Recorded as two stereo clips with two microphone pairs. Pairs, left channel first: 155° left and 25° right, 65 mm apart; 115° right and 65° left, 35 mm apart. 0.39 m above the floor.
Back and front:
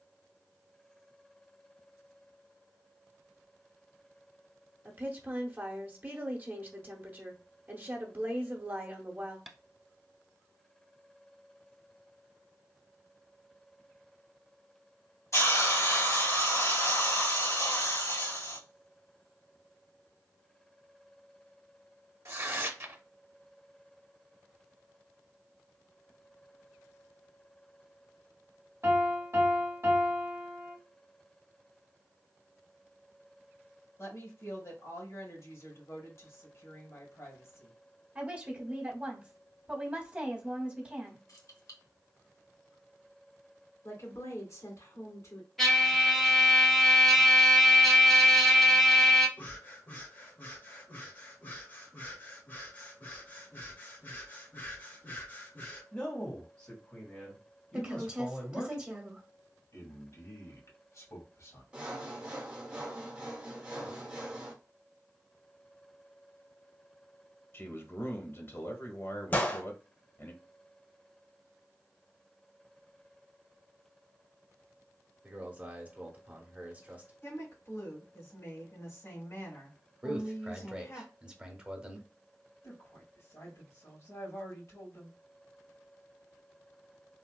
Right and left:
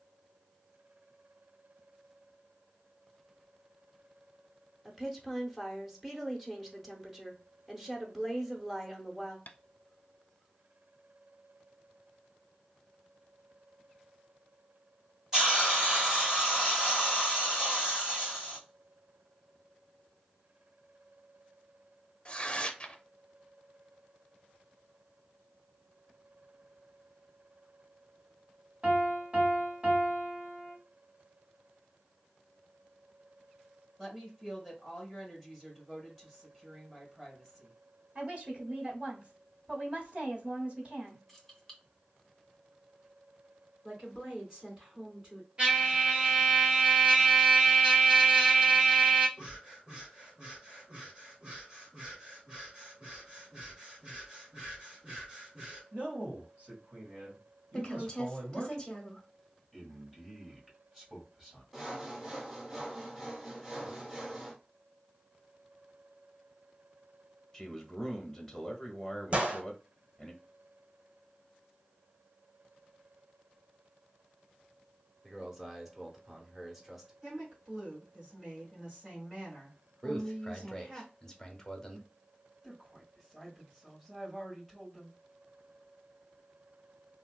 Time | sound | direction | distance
4.8 | a woman speaking | 20° right | 0.8 m
9.5 | tapping | 115° right | 0.5 m
15.3 | a hiss | 135° left | 2.5 m
22.2 | tearing paper | 65° right | 0.6 m
28.8 | a piano | 5° left | 1.1 m
34.0 | a woman speaking | 140° left | 1.9 m
38.1 | a woman speaking | 30° left | 1.4 m
41.3 | keys jangling | 155° left | 2 m
43.8 | a woman speaking | 120° left | 2 m
45.6 | a trumpet | 65° left | 1.6 m
49.4 | breathing | 115° left | 1.6 m
55.9 | a man speaking | 85° left | 1.8 m
57.7 | a woman speaking | 70° right | 1.0 m
59.7 | a man speaking | 140° left | 2 m
61.7 | sawing | 15° right | 1.0 m
67.5 | a man speaking | 165° left | 1.1 m
69.3 | a gunshot | 100° left | 0.8 m
75.2 | a man speaking | 20° right | 0.9 m
77.2 | a woman speaking | 120° left | 2 m
80.0 | a man speaking | 80° right | 0.9 m
82.6 | a woman speaking | 150° left | 2 m